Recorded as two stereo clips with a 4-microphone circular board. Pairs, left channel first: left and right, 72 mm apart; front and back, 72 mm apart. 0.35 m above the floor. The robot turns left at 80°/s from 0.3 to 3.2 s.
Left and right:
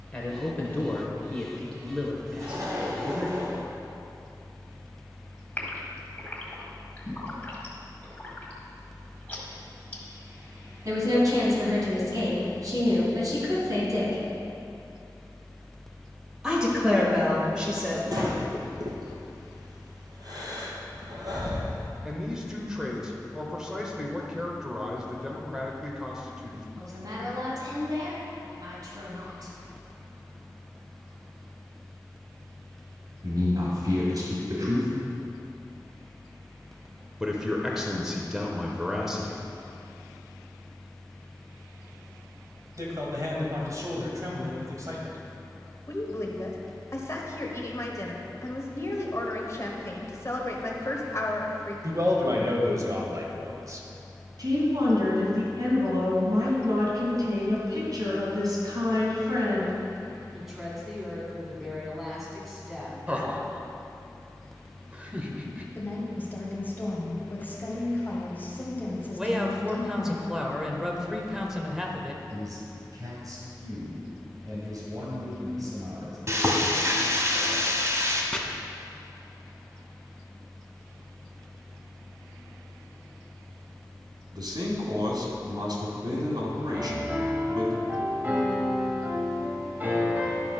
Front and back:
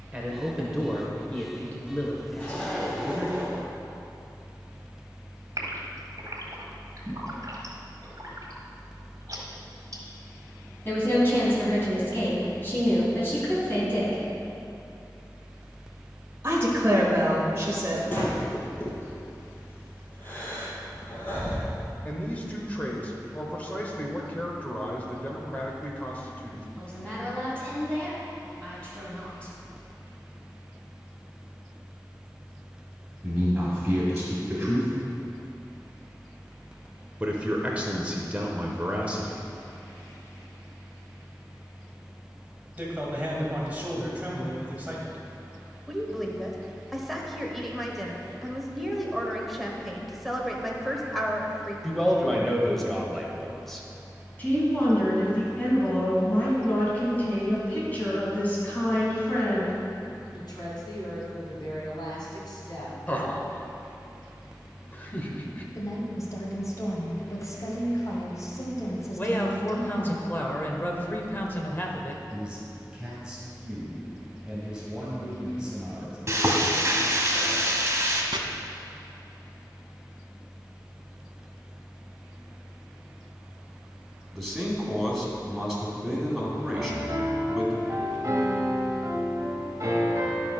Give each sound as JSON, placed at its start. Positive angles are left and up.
{"t": 0.1, "sound": "a man speaking", "azimuth_deg": 135, "distance_m": 0.9}
{"t": 2.4, "sound": "a zipper", "azimuth_deg": -55, "distance_m": 2.0}
{"t": 5.6, "sound": "a gasp", "azimuth_deg": 155, "distance_m": 1.7}
{"t": 10.8, "sound": "a woman speaking", "azimuth_deg": -55, "distance_m": 3.5}
{"t": 16.4, "sound": "a woman speaking", "azimuth_deg": -165, "distance_m": 1.2}
{"t": 18.1, "sound": "breathing", "azimuth_deg": -60, "distance_m": 2.5}
{"t": 22.1, "sound": "a man speaking", "azimuth_deg": -20, "distance_m": 1.1}
{"t": 26.8, "sound": "a woman speaking", "azimuth_deg": -75, "distance_m": 2.5}
{"t": 33.2, "sound": "a man speaking", "azimuth_deg": -95, "distance_m": 1.9}
{"t": 37.2, "sound": "a man speaking", "azimuth_deg": -165, "distance_m": 0.8}
{"t": 42.8, "sound": "a man speaking", "azimuth_deg": -115, "distance_m": 2.0}
{"t": 45.9, "sound": "a woman speaking", "azimuth_deg": 90, "distance_m": 1.2}
{"t": 51.8, "sound": "a man speaking", "azimuth_deg": -85, "distance_m": 1.4}
{"t": 54.4, "sound": "a woman speaking", "azimuth_deg": -65, "distance_m": 2.5}
{"t": 60.3, "sound": "a woman speaking", "azimuth_deg": -5, "distance_m": 2.5}
{"t": 63.1, "sound": "laughter", "azimuth_deg": -35, "distance_m": 0.9}
{"t": 65.7, "sound": "a woman speaking", "azimuth_deg": 30, "distance_m": 1.7}
{"t": 69.2, "sound": "a man speaking", "azimuth_deg": -15, "distance_m": 0.9}
{"t": 72.3, "sound": "a man speaking", "azimuth_deg": -100, "distance_m": 2.5}
{"t": 76.3, "sound": "frying", "azimuth_deg": -135, "distance_m": 1.2}
{"t": 78.3, "sound": "chopping", "azimuth_deg": 170, "distance_m": 0.7}
{"t": 84.3, "sound": "a man speaking", "azimuth_deg": -90, "distance_m": 2.0}
{"t": 86.7, "sound": "a piano", "azimuth_deg": -150, "distance_m": 1.1}